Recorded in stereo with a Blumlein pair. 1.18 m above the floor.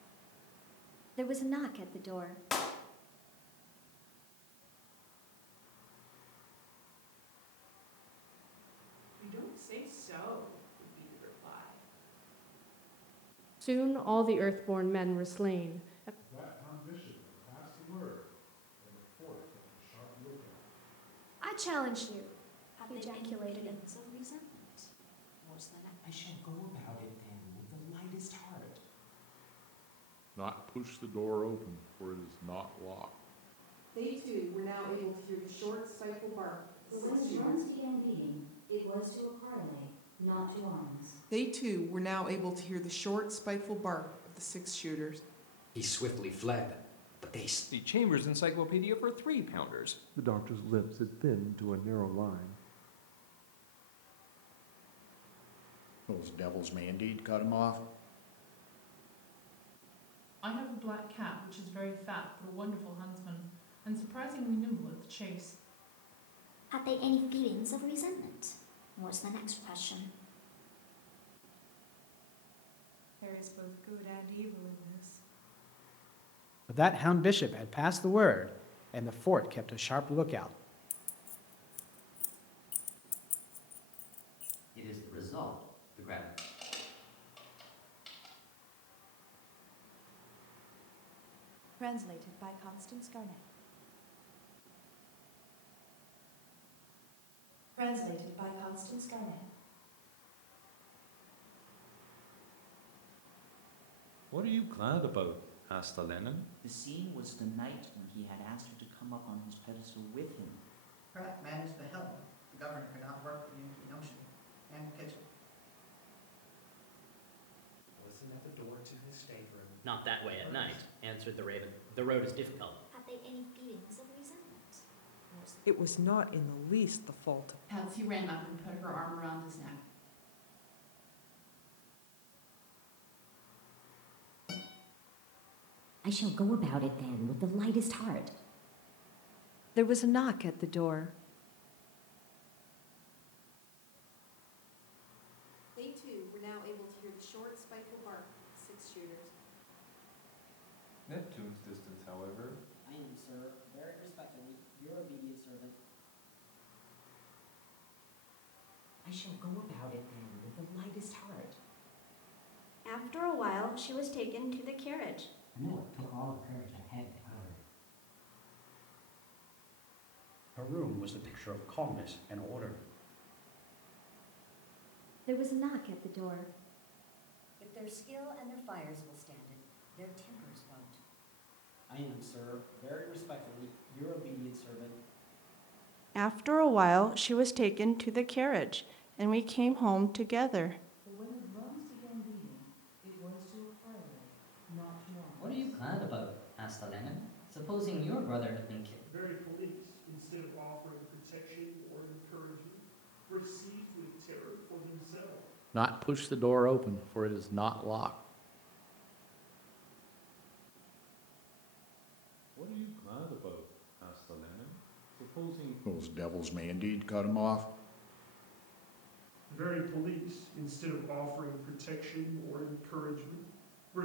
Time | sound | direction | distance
1.2 | a woman speaking | 5° right | 1.8 m
2.5 | a clap | 20° left | 2.0 m
9.2 | a woman speaking | 60° right | 3 m
13.6 | a woman speaking | 10° right | 0.7 m
16.2 | a man speaking | 20° left | 5.5 m
21.4 | a woman speaking | 15° right | 2 m
22.8 | a woman speaking | 45° left | 2.5 m
26.0 | a woman speaking | 40° left | 4 m
30.4 | a man speaking | 15° right | 1.0 m
34.0 | a woman speaking | 45° right | 3 m
36.9 | a woman speaking | 65° right | 4 m
41.3 | a woman speaking | 5° right | 1.5 m
45.8 | a man speaking | 5° left | 3 m
47.7 | a man speaking | 65° left | 0.8 m
50.2 | a man speaking | 50° right | 0.6 m
56.1 | a man speaking | 55° left | 1.1 m
60.4 | a woman speaking | 10° right | 5.5 m
66.7 | a woman speaking | 55° left | 2 m
73.2 | a woman speaking | 60° right | 1.9 m
76.7 | a man speaking | 10° left | 0.8 m
80.9 | keys jangling | 30° left | 0.9 m
84.8 | a man speaking | 40° left | 7.5 m
86.4 | crushing | straight ahead | 5.5 m
91.8 | a woman speaking | 25° right | 1.3 m
97.8 | a woman speaking | 60° right | 4.5 m
104.3 | a man speaking | 55° right | 0.9 m
106.6 | a man speaking | 55° right | 1.4 m
111.1 | a man speaking | 15° right | 8 m
118.0 | a man speaking | 65° left | 4 m
119.8 | a man speaking | 50° right | 1.9 m
122.9 | a woman speaking | 15° right | 4 m
125.7 | a woman speaking | 65° left | 0.5 m
127.7 | a woman speaking | 5° right | 7.5 m
134.5 | a guitar | 20° left | 4.5 m
136.0 | a woman speaking | 25° right | 1.2 m
139.8 | a woman speaking | 30° left | 0.7 m
145.8 | a woman speaking | 50° left | 3 m
151.1 | a man speaking | 15° left | 6.5 m
152.8 | a man speaking | 40° left | 7 m
159.0 | a woman speaking | 20° left | 4.5 m
162.8 | a woman speaking | 30° left | 3 m
165.6 | a man speaking | 35° left | 8.5 m
170.6 | a man speaking | 5° right | 3 m
175.3 | a woman speaking | 45° right | 1.3 m
177.6 | a woman speaking | 15° right | 3.5 m
181.9 | a man speaking | 15° left | 6.5 m
186.2 | a woman speaking | 15° right | 0.6 m
191.1 | a woman speaking | straight ahead | 5 m
195.4 | a man speaking | 5° left | 7.5 m
199.1 | a man speaking | 60° right | 4 m
205.7 | a man speaking | 10° right | 0.7 m
212.6 | a man speaking | 45° right | 1.4 m
215.8 | a man speaking | 10° left | 1.3 m
219.5 | a man speaking | 35° right | 7 m